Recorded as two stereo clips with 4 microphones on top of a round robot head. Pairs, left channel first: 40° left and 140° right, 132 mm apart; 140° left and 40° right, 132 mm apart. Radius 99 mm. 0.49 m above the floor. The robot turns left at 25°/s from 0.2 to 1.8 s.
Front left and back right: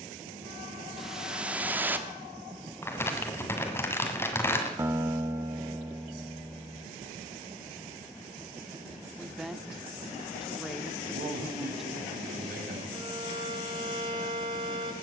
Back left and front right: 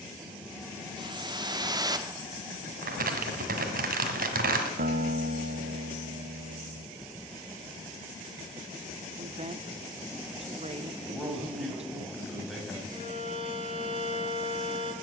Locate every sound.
1.0 s a whoosh: 50° right, 1.3 m; by 2.2 s 70° right, 1.3 m
2.8 s crumpling: 30° right, 1.7 m
4.8 s a guitar: 65° right, 0.9 m
9.2 s a woman speaking: 50° right, 0.9 m
11.1 s a man speaking: 130° right, 4 m
12.9 s a violin: 85° right, 2 m